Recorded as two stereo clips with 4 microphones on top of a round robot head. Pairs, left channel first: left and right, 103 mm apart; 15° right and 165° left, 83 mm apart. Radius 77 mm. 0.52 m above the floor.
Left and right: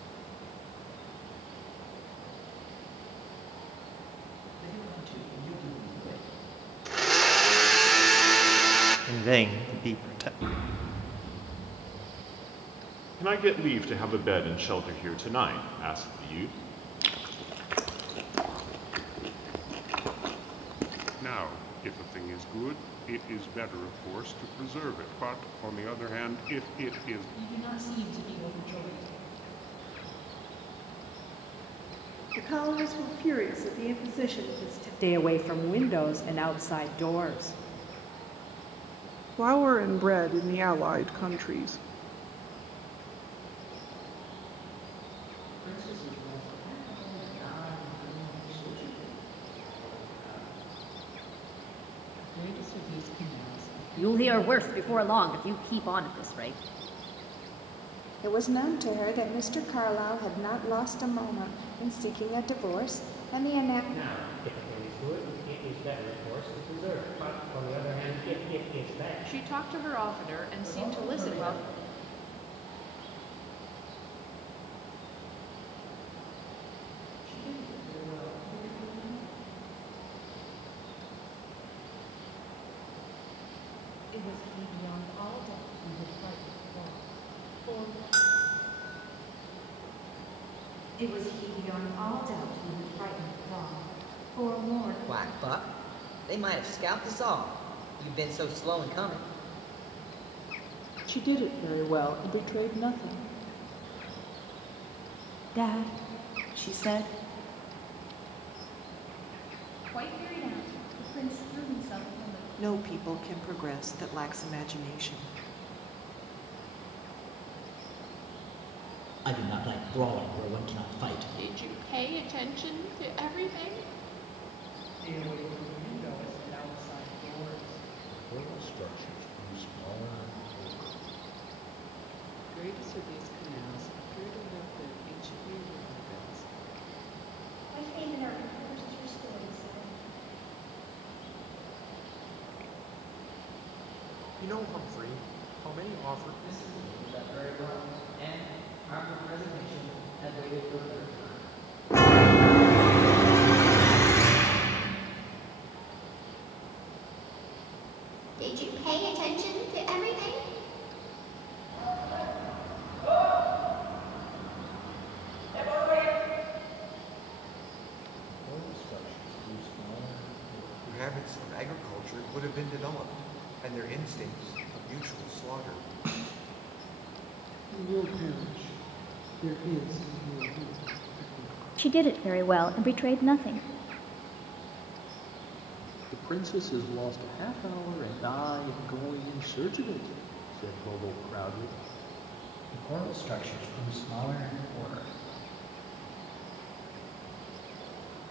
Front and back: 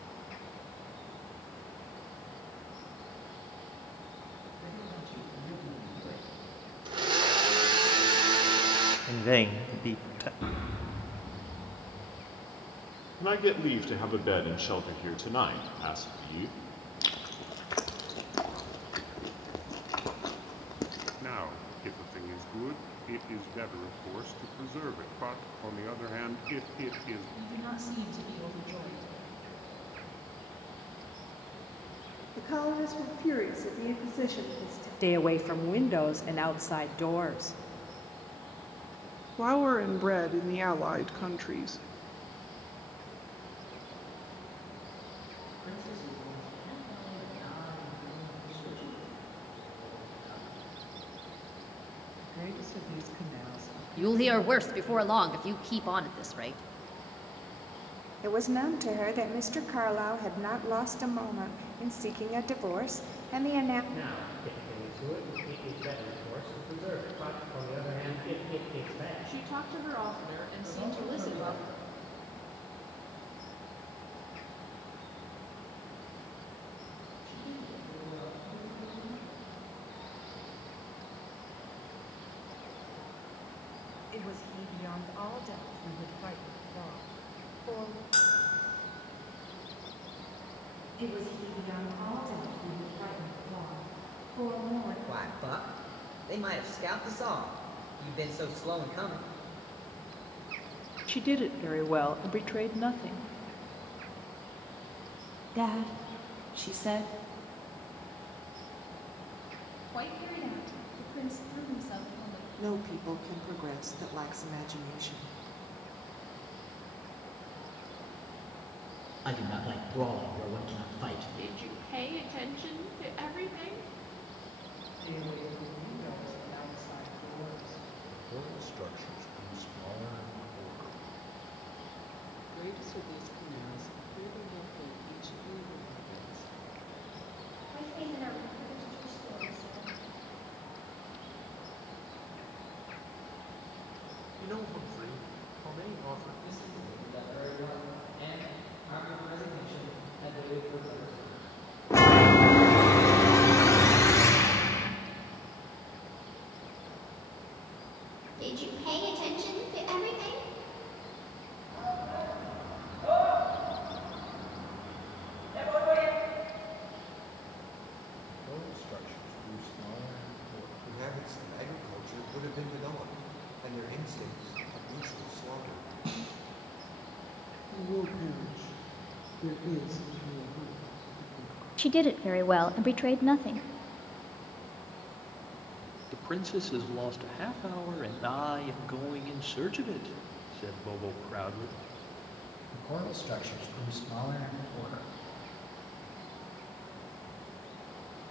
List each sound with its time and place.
4.6 s a man speaking: 65° right, 4 m
6.8 s a blender: straight behind, 1.1 m
9.1 s a man speaking: 5° right, 0.7 m
10.4 s an explosion: 50° right, 6 m
13.2 s a man speaking: 15° right, 1.2 m
17.0 s chewing: 25° right, 0.8 m
21.2 s a man speaking: 165° left, 0.9 m
27.4 s a woman speaking: 130° left, 3.5 m
32.4 s a woman speaking: 5° right, 1.2 m
35.0 s a woman speaking: 35° left, 1.0 m
39.4 s a woman speaking: 95° right, 0.6 m
45.5 s a man speaking: 50° right, 6.5 m
52.2 s a woman speaking: 110° left, 2 m
54.0 s a woman speaking: 80° left, 0.7 m
58.2 s a woman speaking: 120° left, 1.2 m
63.9 s a man speaking: 125° right, 2.5 m
69.2 s a woman speaking: 170° right, 1.2 m
70.6 s a man speaking: 175° left, 4.5 m
77.2 s a woman speaking: 10° right, 10 m
84.1 s a woman speaking: 45° left, 1.9 m
88.1 s a bell: 30° right, 0.6 m
91.0 s a woman speaking: 160° right, 6 m
95.1 s a man speaking: 135° right, 1.7 m
101.1 s a woman speaking: 60° left, 1.1 m
105.5 s a woman speaking: 140° left, 1.1 m
109.9 s a woman speaking: 15° left, 3 m
112.6 s a woman speaking: 170° left, 1.5 m
119.2 s a man speaking: 115° right, 1.7 m
121.3 s a woman speaking: 125° right, 1.5 m
125.0 s a woman speaking: 15° left, 4 m
128.1 s a man speaking: 130° left, 2 m
132.4 s a woman speaking: 5° left, 1.6 m
137.7 s a woman speaking: 125° right, 4 m
144.4 s a man speaking: 145° right, 1.7 m
146.4 s a man speaking: 10° right, 9 m
151.9 s a chime: 30° left, 1.2 m
158.4 s a woman speaking: 150° right, 2.5 m
161.7 s a shout: 125° right, 10 m
168.3 s a man speaking: 45° left, 1.9 m
170.8 s a man speaking: 165° right, 2.5 m
176.1 s a snare drum: 160° right, 1.9 m
177.7 s a woman speaking: 20° right, 1.5 m
181.8 s a woman speaking: 45° left, 0.6 m
186.1 s a man speaking: 75° left, 1.2 m
192.7 s a man speaking: 10° left, 2.5 m